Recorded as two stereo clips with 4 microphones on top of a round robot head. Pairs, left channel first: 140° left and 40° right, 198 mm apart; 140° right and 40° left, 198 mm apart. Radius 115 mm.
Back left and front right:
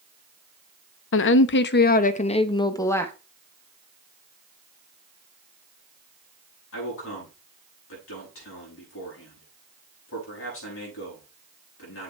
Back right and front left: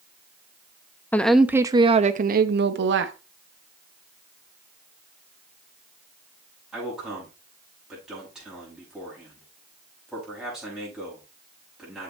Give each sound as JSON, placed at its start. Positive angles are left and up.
{"t": 1.1, "sound": "a woman speaking", "azimuth_deg": 140, "distance_m": 0.8}
{"t": 6.7, "sound": "a man speaking", "azimuth_deg": 125, "distance_m": 6.0}